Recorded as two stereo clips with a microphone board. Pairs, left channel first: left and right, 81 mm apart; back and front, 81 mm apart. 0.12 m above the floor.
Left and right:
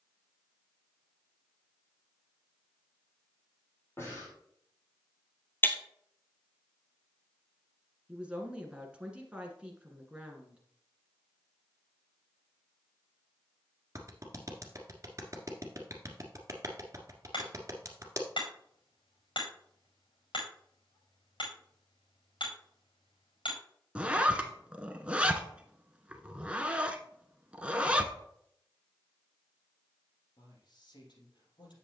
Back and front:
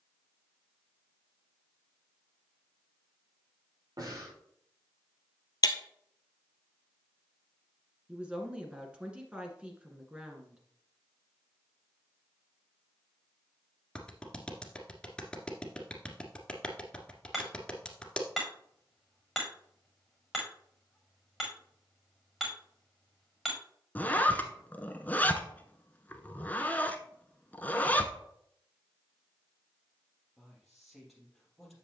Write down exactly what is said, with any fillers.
He was only about twenty-five feet from the ground. By Satan, what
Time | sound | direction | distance
4.0 | breathing | 30° left | 5 m
5.6 | breaking glass | 155° left | 1.0 m
8.1 | a woman speaking | 45° right | 1.5 m
13.9 | a clap | 105° right | 1.5 m
17.3 | hammering | 90° left | 5.5 m
23.9 | a zipper | 145° right | 0.9 m
30.4 | a man speaking | 90° left | 3.5 m